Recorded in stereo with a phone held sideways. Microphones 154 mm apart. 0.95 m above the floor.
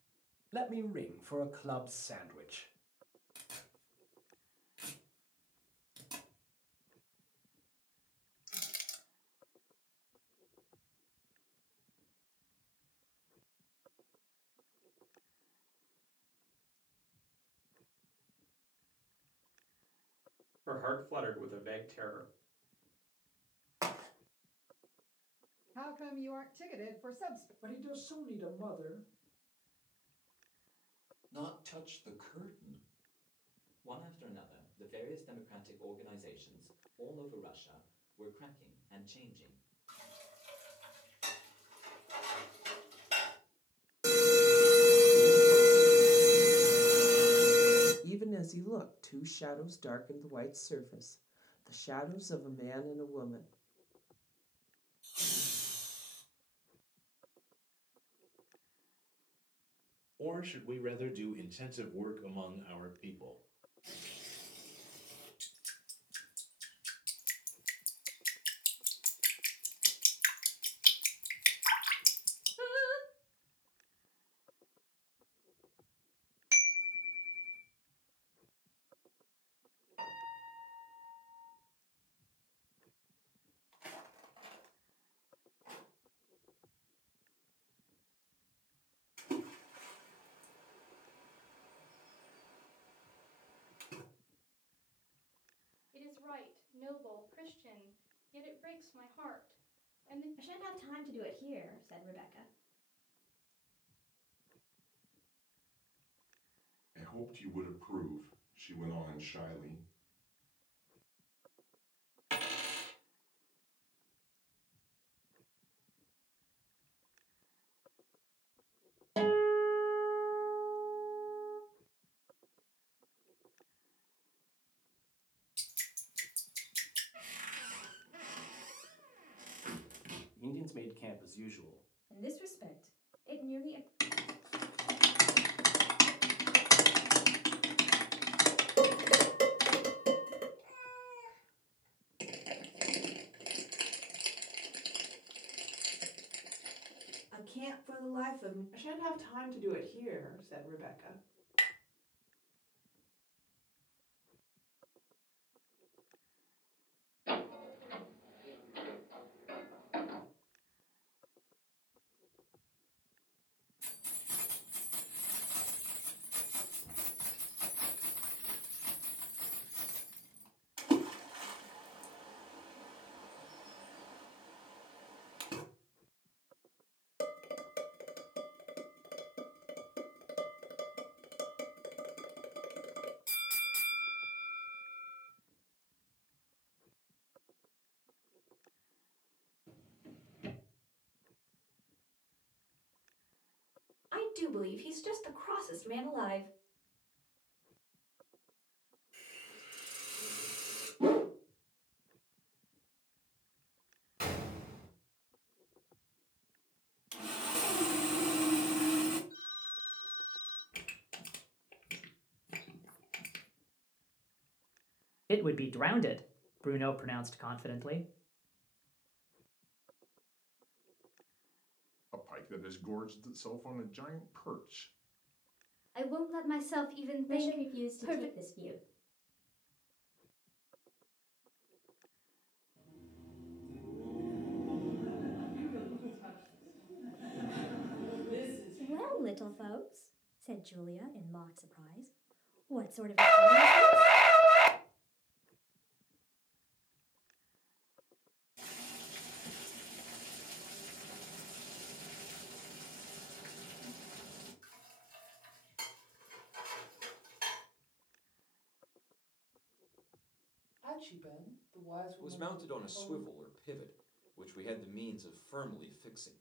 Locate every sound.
0.5 s a man speaking: 15° right (ahead or behind), 0.7 m
3.4 s tearing paper: 30° right (ahead or behind), 1.1 m
8.5 s crushing: 60° left (ahead or behind), 0.7 m
20.7 s a man speaking: 70° right (ahead or behind), 3 m
23.8 s a crack: 20° right (ahead or behind), 0.8 m
25.8 s a woman speaking: 10° right (ahead or behind), 0.5 m
27.6 s a man speaking: 35° right (ahead or behind), 1.5 m
31.3 s a woman speaking: 40° right (ahead or behind), 2.0 m
33.8 s a man speaking: 65° right (ahead or behind), 2.5 m
39.9 s dishes clattering: 50° right (ahead or behind), 3 m
44.0 s an alarm: 25° right (ahead or behind), 0.8 m
48.0 s a woman speaking: 20° left (ahead or behind), 0.5 m
55.0 s laughter: 50° right (ahead or behind), 2.5 m
60.2 s a man speaking: 60° right (ahead or behind), 0.9 m
63.8 s tearing paper: 70° right (ahead or behind), 3 m
65.4 s dripping: 45° right (ahead or behind), 2.5 m
67.1 s dripping: 65° left (ahead or behind), 0.6 m
72.6 s singing: 10° right (ahead or behind), 0.7 m
76.5 s a chime: 20° right (ahead or behind), 1.1 m
80.0 s a piano: 70° right (ahead or behind), 1.7 m
83.7 s footsteps: centre (ahead or behind), 1.1 m; by 85.9 s 60° right (ahead or behind), 2.5 m
89.2 s a splash: 70° right (ahead or behind), 2.5 m
95.9 s a woman speaking: 60° right (ahead or behind), 2 m
100.4 s a woman speaking: 75° right (ahead or behind), 1.8 m
107.0 s a man speaking: 65° right (ahead or behind), 2.5 m
112.3 s a dropped coin: 50° right (ahead or behind), 1.9 m
119.2 s a guitar: 45° right (ahead or behind), 1.4 m
125.6 s dripping: 45° right (ahead or behind), 2.5 m
127.1 s a cupboard door: 60° right (ahead or behind), 0.6 m
130.4 s a man speaking: 15° left (ahead or behind), 1.0 m
132.1 s a woman speaking: 20° left (ahead or behind), 1.2 m
134.0 s writing: 25° left (ahead or behind), 0.5 m
138.8 s dishes clattering: 70° right (ahead or behind), 1.1 m
140.6 s a cat meowing: 55° right (ahead or behind), 3 m
142.2 s crushing: 30° right (ahead or behind), 0.7 m
147.3 s a woman speaking: 60° right (ahead or behind), 1.6 m
148.7 s a woman speaking: 70° right (ahead or behind), 3 m
151.6 s tapping: 40° left (ahead or behind), 0.6 m
157.3 s a door slam: 80° right, 3 m
163.8 s keys jangling: 25° right (ahead or behind), 1.5 m
170.8 s a splash: 35° right (ahead or behind), 1.2 m
177.2 s dishes clattering: 75° left (ahead or behind), 0.6 m
183.3 s a bell: 65° right (ahead or behind), 1.9 m
189.7 s a drawer: 55° right (ahead or behind), 2.5 m
194.1 s a woman speaking: 60° right (ahead or behind), 3 m
199.1 s a hiss: 50° right (ahead or behind), 3 m
201.0 s a whoosh: 35° right (ahead or behind), 0.8 m
204.2 s a gunshot: 85° right, 1.8 m
207.1 s sawing: 5° right (ahead or behind), 1.1 m
209.3 s a phone ringing: 75° right (ahead or behind), 3 m
210.7 s a pop: 65° left (ahead or behind), 0.6 m
215.3 s a man speaking: 20° left (ahead or behind), 0.5 m
222.1 s a man speaking: 5° left (ahead or behind), 0.7 m
225.9 s a woman speaking: 5° right (ahead or behind), 0.9 m
227.3 s a woman speaking: 70° right (ahead or behind), 1.6 m
232.8 s laughter: 50° right (ahead or behind), 1.4 m
238.8 s a woman speaking: centre (ahead or behind), 0.7 m
243.2 s a scream: centre (ahead or behind), 0.6 m
248.6 s boiling: 65° right (ahead or behind), 2 m
254.6 s dishes clattering: 70° right (ahead or behind), 1.4 m
260.8 s a woman speaking: 50° right (ahead or behind), 3 m
262.2 s a man speaking: 30° left (ahead or behind), 0.7 m